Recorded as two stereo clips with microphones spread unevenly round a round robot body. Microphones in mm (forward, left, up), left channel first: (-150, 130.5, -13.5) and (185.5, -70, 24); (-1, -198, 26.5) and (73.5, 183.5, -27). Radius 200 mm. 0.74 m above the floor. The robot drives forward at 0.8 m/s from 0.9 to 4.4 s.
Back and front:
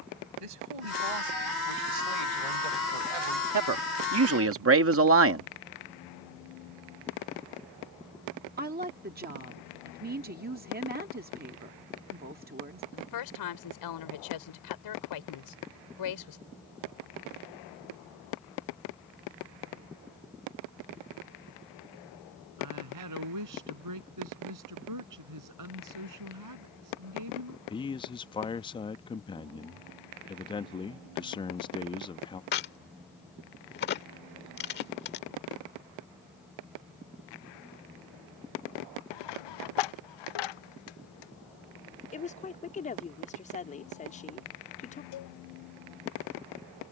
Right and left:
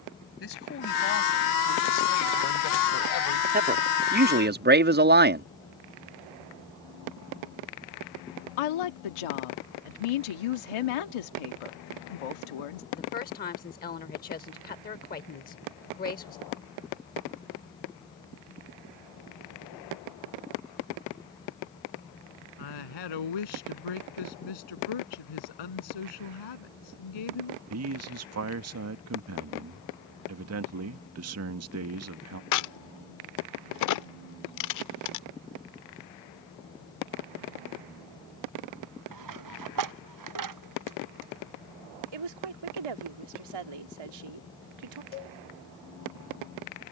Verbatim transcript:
This Corey's awesome. Freed slaves learned that it's forever. Pepper, usually as brave as a lion. I like the job. I mean to use him and his paper. Both towards. The first time since Eleanor had chosen to cut their acquaintance, Grace was... I had a wish to break this Mister Birch of his unsocial habits and gave him a... He is his fireside companion. Evidently discerns days of health. It was quite wicked of you, Mister Sedley, said she, to talk.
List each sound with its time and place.
0.4 s a man speaking: 40° right; by 3.4 s 65° right
3.5 s a man speaking: 15° left; by 5.5 s 25° left
8.6 s a woman speaking: 100° right
12.9 s a woman speaking: 170° right
22.6 s a woman speaking: 80° right
27.7 s a man speaking: 80° left
32.5 s a crack: 145° right
39.1 s a dropped coin: 125° left
42.1 s a woman speaking: 80° left
45.1 s a cowbell: 160° right